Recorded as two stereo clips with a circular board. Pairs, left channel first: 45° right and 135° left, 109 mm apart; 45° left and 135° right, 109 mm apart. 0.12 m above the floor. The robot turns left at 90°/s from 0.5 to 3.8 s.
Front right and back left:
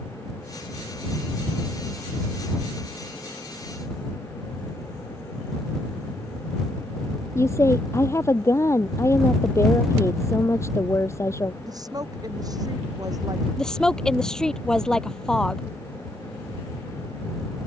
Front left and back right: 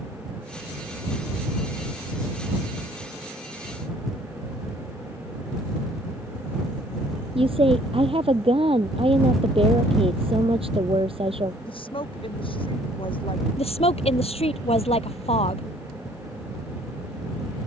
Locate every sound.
7.3 s a woman speaking: 110° right
11.6 s a woman speaking: 80° left
13.6 s a woman speaking: 40° left